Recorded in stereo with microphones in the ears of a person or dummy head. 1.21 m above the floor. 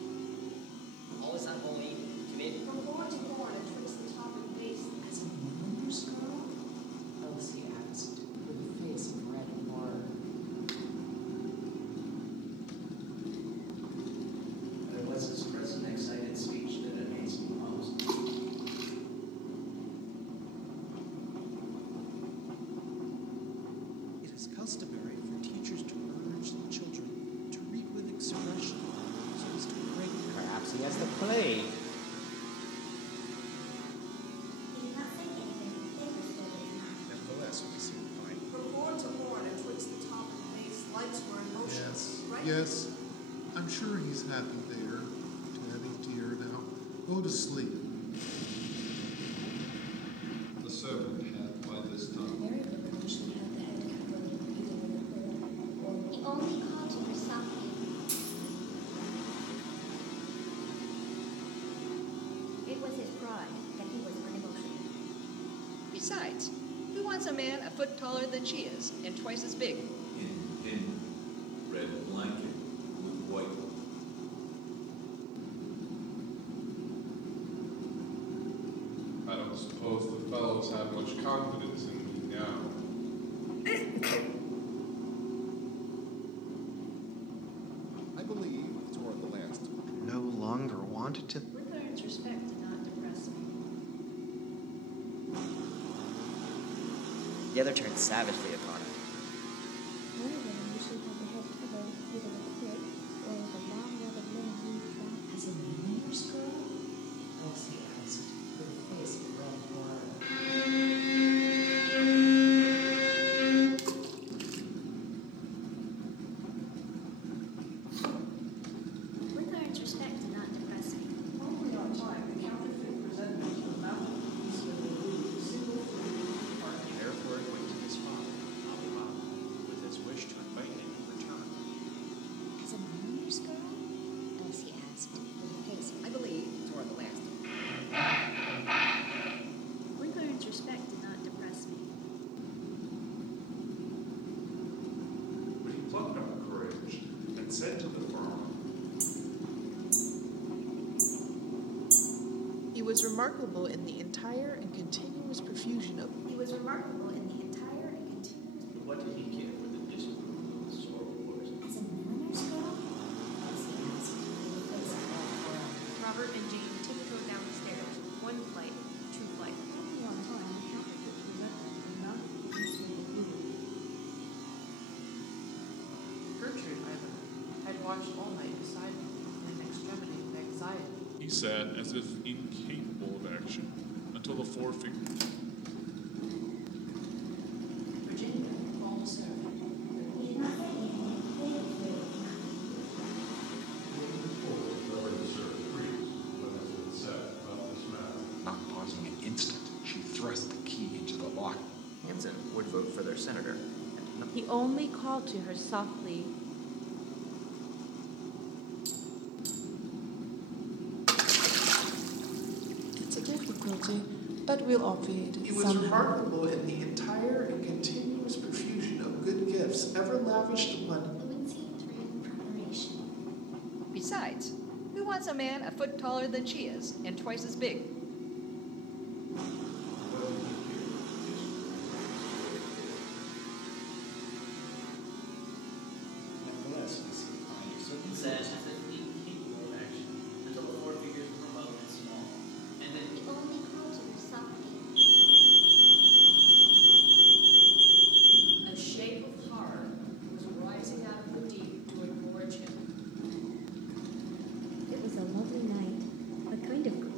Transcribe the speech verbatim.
Always on bowling, commit. From board to board, and twixt the top and base. As a wonders girl? Elsie asked, with a face of red horror. But it was his present excited speech that amazed me most. It is customary for teachers to urge the children to read with expression so as to break. Perhaps he has the plague. He did not say anything. Nevertheless, we seem fine. From board to board and twixt the top and base, lights were in motion. Yes, right? Yes. I'm sure he's happy there. Daddy dear, now go to sleep. The servant had by this time. Very good she had the head covered either with a hood or he only called her softly. It was his pride that he was unemotional. Besides, who wants a man a foot taller than she is and twice as big? In in red blanket with white. I don't suppose the fellows have much confidence in me now. I believe, toward the last, no longer wanted to. Woodlard's respect did not depress me. The other turned savagely upon him. One of them usually had the head covered either with a hood or with a long web of linen weave wrapped. As a wonders girl? Elsie asked, with a face of red horror. Woodlard's respect did not depress me. Only on time, the counterfeit presented to a mountain piece with a blue single part. Therefore it went to his father, Alibaba, with his wish to invite him in return. As a wonders girl? Elsie asked, with a face of I believe, toward the last. Woodlard's respect did not depress me. But he plucked up courage and said to the farmer, He was remarkable in the entire and continuous profusion of. He was remarkable in the entire and continuous. What did he give for the disapproval of sorrow boys? As a milliner's girl? Elsie asked, with a face of red horror. Robert and Jean tiptoed down the stairs. One flight, two flight. Only on time, the counterfeit presented to a mountain piece with a blue. Gertrude, I learned, had watched all night beside me in an extremity of anxiety. He sat as if incapable of action until the forefinger. Virginia called a servant. He did not say anything. They were afraid. Not pausing an instant, she thrust the key into the lock. Hanson would vote for their senator. And no he only called to her softly. It's a difficulty, but we'll obviate it. He was somehow. Remarkable in the entire and continuous profusion of good gifts ever lavished upon fluency through preparation. Besides, who wants a man a foot taller than she is and twice as big? Nevertheless, we see fine certain says that he capable of action until the four figures were remote and small, and then he only called to her softly. A shape of horror was rising out of the deep to engorge him. It was a lovely night, a kind of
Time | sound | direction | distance
1.2 | a man speaking | 80° right | 2.5 m
2.7 | a woman speaking | 40° right (ahead or behind) | 2.5 m
5.0 | a woman speaking | 15° right (ahead or behind) | 2.5 m
10.7 | a finger snap | 65° right (ahead or behind) | 2 m
14.8 | a man speaking | 20° right (ahead or behind) | 8.5 m
18.0 | a splash | 30° right (ahead or behind) | 2.5 m
24.2 | a man speaking | 65° right (ahead or behind) | 1.4 m
30.4 | a man speaking | 30° left (ahead or behind) | 0.6 m
34.7 | a woman speaking | 20° right (ahead or behind) | 6 m
37.1 | a man speaking | 50° right (ahead or behind) | 1.1 m
38.5 | a woman speaking | 60° right (ahead or behind) | 3 m
41.6 | a man speaking | 65° left (ahead or behind) | 0.9 m
48.1 | an explosion | 40° left (ahead or behind) | 0.7 m
50.6 | a man speaking | 20° right (ahead or behind) | 4.5 m
52.4 | a woman speaking | 50° right (ahead or behind) | 5 m
56.1 | a woman speaking | 50° right (ahead or behind) | 4 m
58.1 | a dropped coin | 60° right (ahead or behind) | 6 m
62.7 | a woman speaking | centre (ahead or behind) | 2 m
65.9 | a woman speaking | 10° right (ahead or behind) | 1.0 m
70.2 | a man speaking | 70° right (ahead or behind) | 4.5 m
79.3 | a man speaking | 55° right (ahead or behind) | 6 m
83.7 | a sneeze | 50° left (ahead or behind) | 0.8 m
88.2 | a man speaking | 20° right (ahead or behind) | 0.6 m
89.9 | a man speaking | 15° left (ahead or behind) | 0.6 m
91.5 | a woman speaking | 60° right (ahead or behind) | 3 m
97.5 | a man speaking | 20° right (ahead or behind) | 0.7 m
100.2 | a woman speaking | 15° right (ahead or behind) | 0.8 m
105.3 | a woman speaking | 85° right | 6 m
110.2 | a violin | 55° left (ahead or behind) | 1.5 m
113.8 | a splash | 70° right (ahead or behind) | 1.2 m
117.9 | a thud | 60° right (ahead or behind) | 1.2 m
119.3 | a woman speaking | 85° right | 2.5 m
121.4 | a woman speaking | 20° right (ahead or behind) | 8 m
126.9 | a man speaking | 85° right | 2 m
132.6 | a woman speaking | 50° right (ahead or behind) | 1.2 m
136.0 | a man speaking | 15° right (ahead or behind) | 0.9 m
137.4 | breathing | 10° left (ahead or behind) | 2 m
140.0 | a woman speaking | 45° left (ahead or behind) | 0.6 m
145.6 | a man speaking | 75° right (ahead or behind) | 5 m
149.0 | hammering | 50° right (ahead or behind) | 1.8 m
152.7 | a woman speaking | 30° right (ahead or behind) | 0.6 m
156.3 | a woman speaking | 65° right (ahead or behind) | 1.4 m
158.7 | a man speaking | 75° right (ahead or behind) | 5.5 m
161.6 | a woman speaking | 5° right (ahead or behind) | 3 m
166.0 | a woman speaking | 75° right (ahead or behind) | 1.6 m
169.7 | a woman speaking | 70° right (ahead or behind) | 1.4 m
172.5 | a squeak | 75° left (ahead or behind) | 0.6 m
176.4 | a woman speaking | 10° right (ahead or behind) | 2 m
181.2 | a man speaking | 40° right (ahead or behind) | 1.1 m
185.1 | a microwave | 70° right (ahead or behind) | 0.9 m
188.1 | a woman speaking | 75° right (ahead or behind) | 6 m
190.2 | a woman speaking | 30° left (ahead or behind) | 7.5 m
193.9 | a man speaking | 25° left (ahead or behind) | 6.5 m
198.4 | a man speaking | 15° left (ahead or behind) | 1.4 m
202.0 | a man speaking | 70° right (ahead or behind) | 1.3 m
204.3 | a woman speaking | centre (ahead or behind) | 0.6 m
208.8 | a bell | 20° right (ahead or behind) | 5.5 m
211.1 | a splash | 80° right | 1.2 m
213.0 | a woman speaking | 20° right (ahead or behind) | 0.7 m
215.4 | a woman speaking | 75° right (ahead or behind) | 3 m
221.2 | a woman speaking | 25° right (ahead or behind) | 5.5 m
223.9 | a woman speaking | 10° left (ahead or behind) | 0.8 m
230.0 | a man speaking | 45° right (ahead or behind) | 3.5 m
236.4 | a man speaking | 40° left (ahead or behind) | 2 m
238.0 | a man speaking | 35° right (ahead or behind) | 6 m
243.1 | a woman speaking | 60° right (ahead or behind) | 4 m
245.0 | a fire alarm | 70° right (ahead or behind) | 2.5 m
248.6 | a woman speaking | 75° right (ahead or behind) | 4 m
254.9 | a woman speaking | 45° right (ahead or behind) | 0.7 m